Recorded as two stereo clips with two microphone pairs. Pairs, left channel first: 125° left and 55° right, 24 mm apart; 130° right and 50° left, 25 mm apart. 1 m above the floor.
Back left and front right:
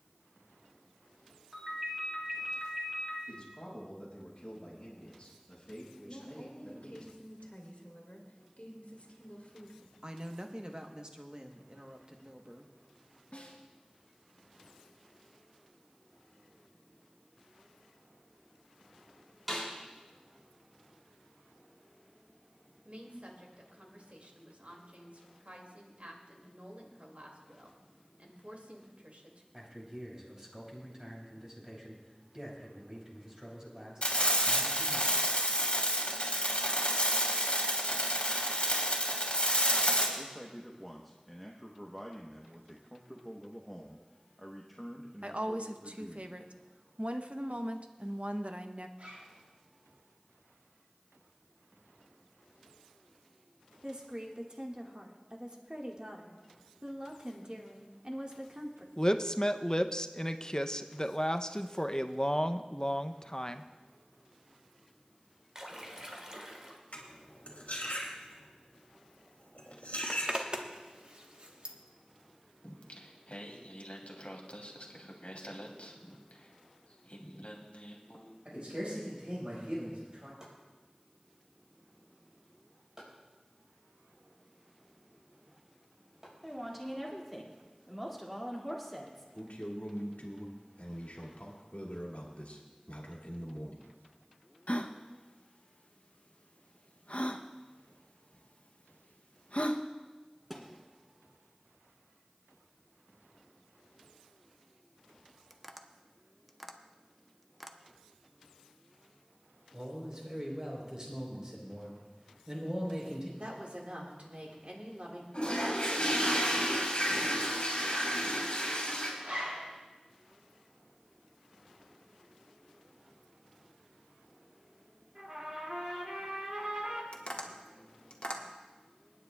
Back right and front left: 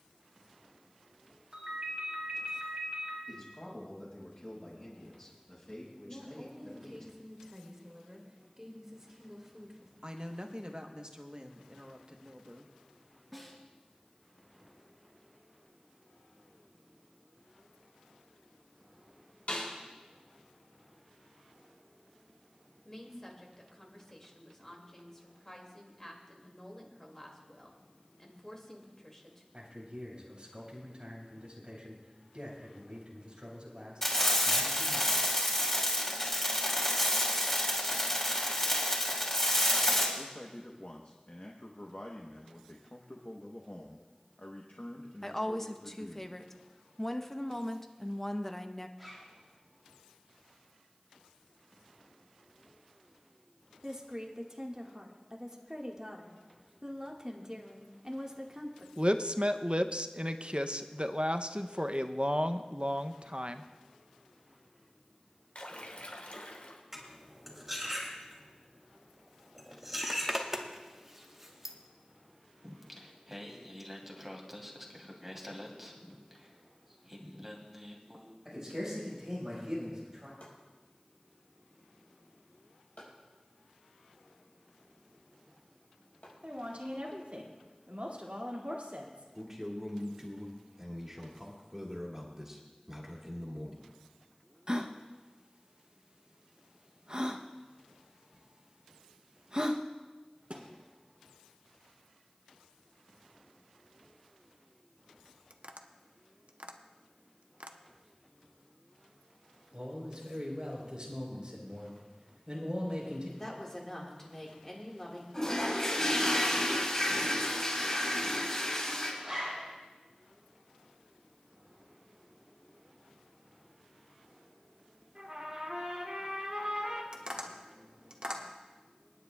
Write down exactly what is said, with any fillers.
It is probable that they were killed by Indians, the fate which they... What tidings, however, gave me this kindle food. I know nothing about Mister Lin, interrupted Milburn. The main subject of conversation was Aunt Jane's surprising act in annulling her last will and forcing Patricia to... After years of skulking retirement and dissipation, death had relieved him of his troubles at last. This I did at once, and after providing them with a comfortable little home, I returned... I always have two favorites, one for the moment and one that I never... This grieved the tender heart of his pretty daughter, who loved him dearly and was the comfort. Lips met lips in a kiss that lasted for a long, long time. Hej, jag gillar inte att prata så jag ska sjunga istället. Himlen är o... I could scarcely contain my feelings of triumph. They're wanting in everything, and most of all in horse sense. Put your room to, and we shall talk further about this matter in the morning. All is very well at this moment, said Morgan. And all may continue. That was enough to make any loving.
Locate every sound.
1.5 s a ringtone: 10° left, 3 m
3.3 s a man speaking: straight behind, 5 m
6.0 s a woman speaking: 125° left, 2.5 m
10.0 s a woman speaking: straight ahead, 1.0 m
13.3 s a snare drum: 145° left, 2.5 m
19.5 s a snare drum: 150° right, 4 m
22.9 s a woman speaking: 60° right, 2 m
29.5 s a man speaking: 5° left, 3 m
34.0 s frying: 160° left, 3 m
40.2 s a man speaking: 150° right, 1.0 m
45.2 s a woman speaking: 55° right, 0.8 m
49.0 s a zipper: 40° right, 3 m
53.8 s a woman speaking: 10° right, 1.5 m
59.0 s a woman speaking: 65° left, 0.6 m
65.5 s a splash: 120° right, 1.3 m
66.9 s cutlery clinking: 135° left, 2.5 m
70.0 s a zipper: 25° right, 1.1 m
72.6 s singing: 135° left, 1.5 m
78.5 s a man speaking: 20° right, 5 m
80.4 s chopping: 120° right, 5 m
86.4 s a woman speaking: 30° left, 2 m
89.3 s a man speaking: 120° left, 2 m
94.7 s a gasp: 100° left, 0.8 m
100.5 s a thud: 30° left, 2 m
105.5 s tapping: 35° left, 0.7 m
109.7 s a man speaking: straight ahead, 3.5 m
113.4 s a woman speaking: 60° right, 1.6 m
115.3 s a toilet flushing: 165° left, 5.5 m
119.2 s a zipper: 30° right, 6.5 m
125.2 s a trumpet: 5° right, 2.5 m
127.1 s tapping: 90° left, 1.4 m